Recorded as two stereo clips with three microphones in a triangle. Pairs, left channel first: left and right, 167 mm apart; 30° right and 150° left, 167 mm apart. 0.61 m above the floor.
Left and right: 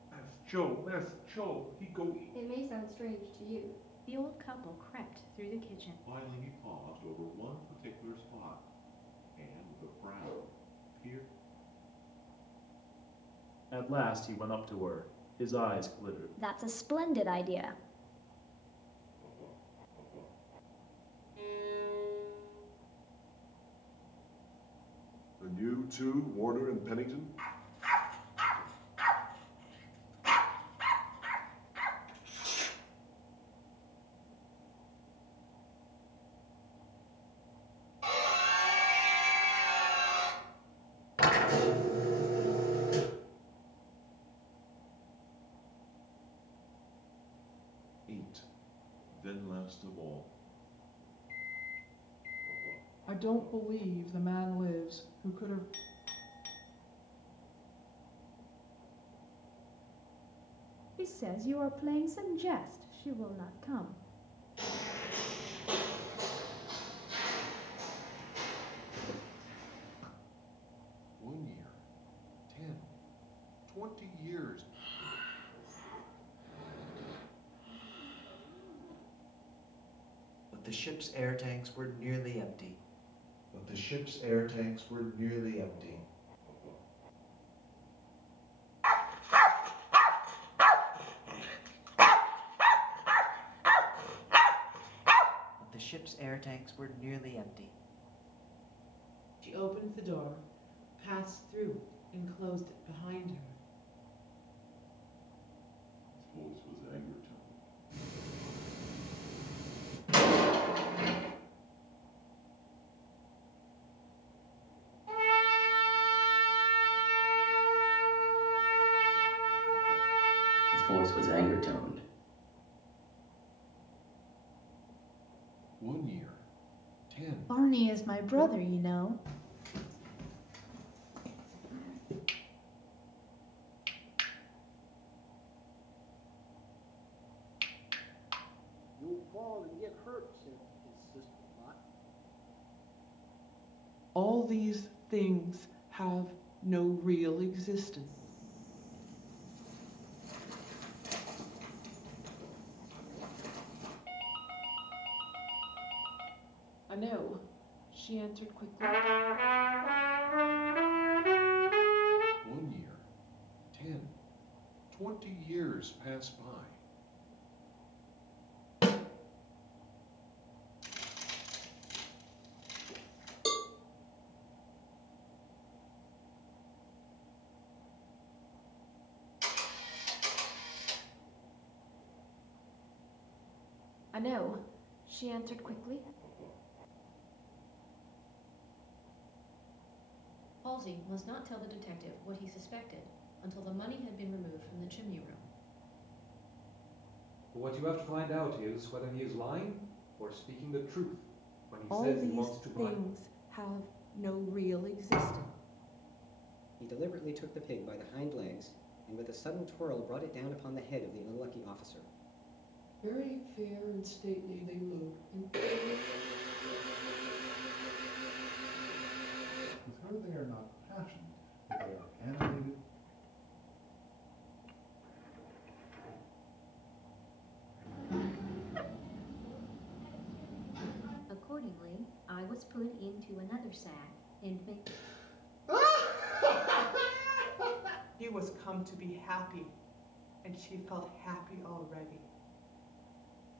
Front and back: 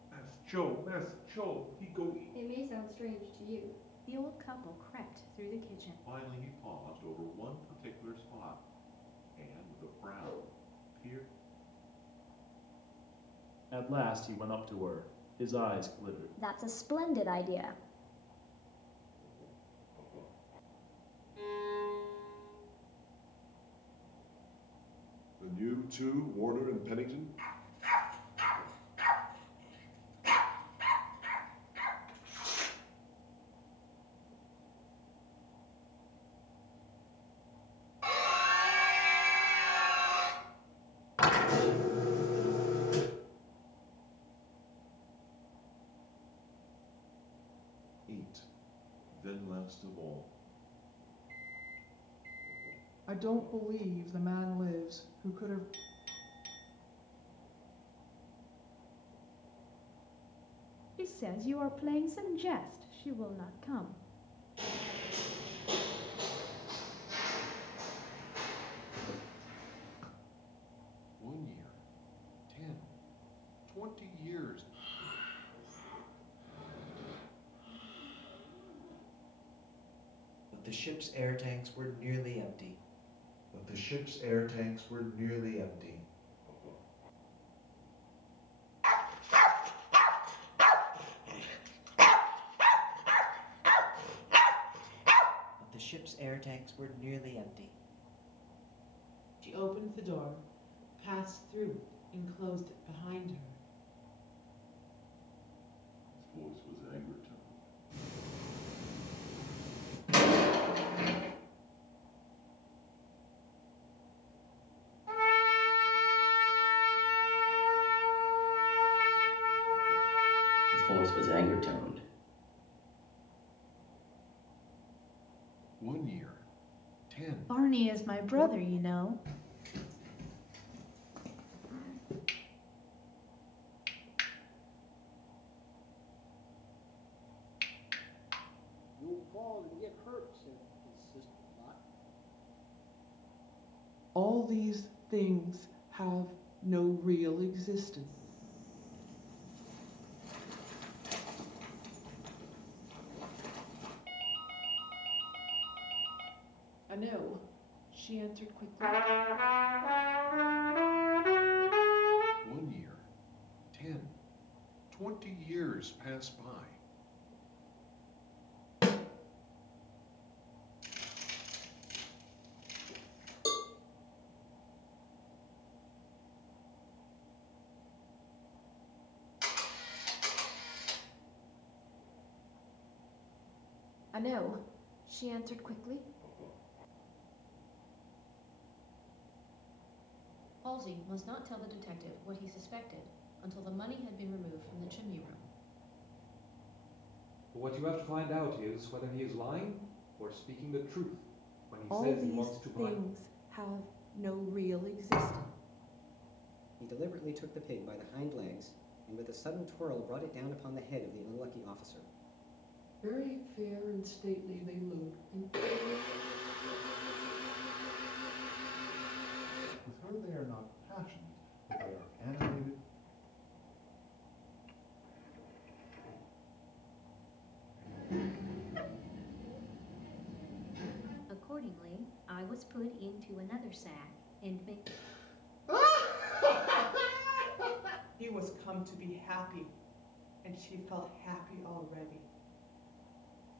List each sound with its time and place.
0.1 s a man speaking: 30° left, 1.1 m; by 2.2 s 165° right, 1.9 m
2.3 s a woman speaking: 165° right, 2.5 m
4.1 s a woman speaking: 20° left, 0.8 m
6.0 s a man speaking: 110° right, 3.5 m
10.2 s a whoosh: 90° right, 3 m
13.7 s a man speaking: 125° left, 1.0 m
16.4 s a woman speaking: straight ahead, 0.6 m
21.4 s a violin: 115° right, 1.7 m
25.4 s a man speaking: 160° left, 1.1 m
27.4 s a dog barking: straight behind, 2.5 m
32.1 s tearing paper: 130° right, 1.9 m
38.0 s a scream: 135° right, 3 m
41.2 s a drill: 100° right, 3.5 m
48.1 s a man speaking: 170° right, 0.9 m
51.3 s a microwave: 85° right, 1.3 m
53.1 s a woman speaking: 105° left, 0.6 m
55.7 s a clink: 165° left, 1.2 m
61.0 s a woman speaking: 95° right, 0.5 m
64.6 s footsteps: 125° left, 0.7 m; by 70.1 s 130° right, 2.5 m
71.2 s a man speaking: 50° right, 0.9 m
74.7 s breathing: 95° right, 4 m
80.5 s a man speaking: straight behind, 1.5 m
83.5 s a man speaking: 145° right, 2 m
88.8 s a dog barking: 170° right, 0.8 m
95.6 s a man speaking: 170° left, 0.9 m
99.4 s a woman speaking: 80° right, 2 m
106.1 s a man speaking: 110° right, 3.5 m
107.9 s ticking: 90° right, 3.5 m
110.1 s a door slam: 150° right, 2.5 m
115.1 s a trumpet: 140° right, 4 m
120.7 s a man speaking: 160° right, 2.5 m
125.8 s a man speaking: 110° right, 0.8 m
127.5 s a woman speaking: 45° left, 0.7 m
129.2 s footsteps: 155° left, 2.5 m; by 132.2 s 105° right, 1.8 m
132.3 s cutlery clinking: 30° right, 0.8 m
139.0 s a man speaking: 25° right, 0.7 m
144.2 s a woman speaking: 175° right, 0.7 m
148.1 s crumpling: 115° right, 4 m
154.1 s a ringtone: 170° right, 1.0 m
156.9 s a woman speaking: 135° left, 1.0 m
158.8 s a trumpet: 95° right, 1.6 m
162.4 s a man speaking: 120° right, 1.1 m
168.8 s a snare drum: 40° left, 1.1 m
170.8 s a crack: 155° left, 2.5 m
173.4 s a cowbell: 10° left, 0.8 m
179.4 s a camera shutter: 125° right, 3 m
184.1 s a woman speaking: 155° right, 0.9 m
190.6 s a woman speaking: 95° left, 1.3 m
197.5 s a man speaking: 150° right, 1.2 m
201.9 s a woman speaking: 120° left, 0.5 m
205.1 s a thud: 125° right, 1.6 m
206.8 s a man speaking: 115° left, 0.9 m
213.0 s a woman speaking: 130° right, 3 m
215.5 s a blender: 90° right, 1.1 m
219.8 s a man speaking: 95° right, 3 m
221.7 s a drawer: 10° right, 0.5 m
227.8 s a child speaking: 150° left, 2.5 m
231.3 s a woman speaking: 55° left, 1.0 m
234.9 s laughter: 65° right, 1.3 m
238.2 s a woman speaking: straight behind, 2 m